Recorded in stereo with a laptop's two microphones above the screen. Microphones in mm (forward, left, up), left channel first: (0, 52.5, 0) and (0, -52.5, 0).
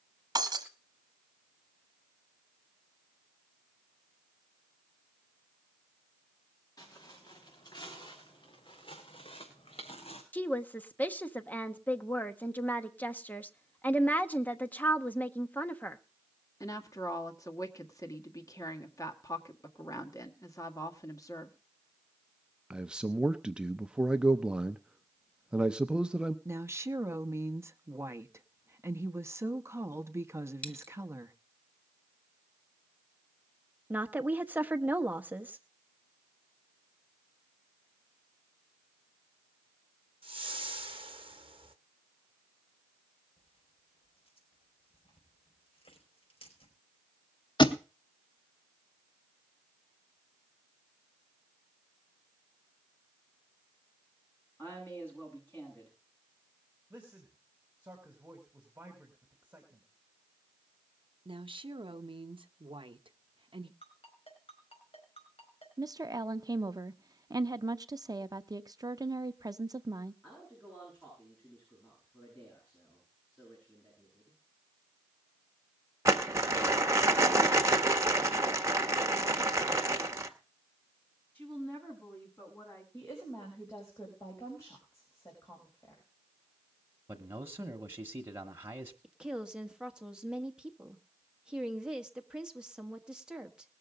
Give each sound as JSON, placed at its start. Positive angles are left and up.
{"t": 0.3, "sound": "breaking glass", "side_deg": -40, "distance_m": 1.2}
{"t": 6.8, "sound": "footsteps", "side_deg": 35, "distance_m": 5.0}
{"t": 10.3, "sound": "a woman speaking", "side_deg": 15, "distance_m": 1.0}
{"t": 16.6, "sound": "a woman speaking", "side_deg": 35, "distance_m": 1.7}
{"t": 22.7, "sound": "a man speaking", "side_deg": -10, "distance_m": 0.6}
{"t": 26.4, "sound": "a woman speaking", "side_deg": -25, "distance_m": 0.9}
{"t": 30.6, "sound": "a dropped coin", "side_deg": 15, "distance_m": 1.4}
{"t": 33.9, "sound": "a woman speaking", "side_deg": -15, "distance_m": 1.0}
{"t": 40.2, "sound": "a whoosh", "side_deg": -55, "distance_m": 0.9}
{"t": 43.4, "sound": "tearing paper", "side_deg": 65, "distance_m": 5.0}
{"t": 47.6, "sound": "a thud", "side_deg": 50, "distance_m": 0.9}
{"t": 54.6, "sound": "a woman speaking", "side_deg": 20, "distance_m": 9.5}
{"t": 56.9, "sound": "a man speaking", "side_deg": -15, "distance_m": 3.0}
{"t": 61.2, "sound": "a woman speaking", "side_deg": -55, "distance_m": 0.8}
{"t": 63.8, "sound": "a ringtone", "side_deg": 70, "distance_m": 4.5}
{"t": 65.8, "sound": "a woman speaking", "side_deg": -35, "distance_m": 0.6}
{"t": 70.2, "sound": "a man speaking", "side_deg": 15, "distance_m": 8.5}
{"t": 76.0, "sound": "crumpling", "side_deg": -25, "distance_m": 1.5}
{"t": 81.3, "sound": "a woman speaking", "side_deg": 15, "distance_m": 6.5}
{"t": 82.9, "sound": "a woman speaking", "side_deg": 25, "distance_m": 5.0}
{"t": 87.1, "sound": "a man speaking", "side_deg": -20, "distance_m": 1.0}
{"t": 89.0, "sound": "a woman speaking", "side_deg": -5, "distance_m": 1.5}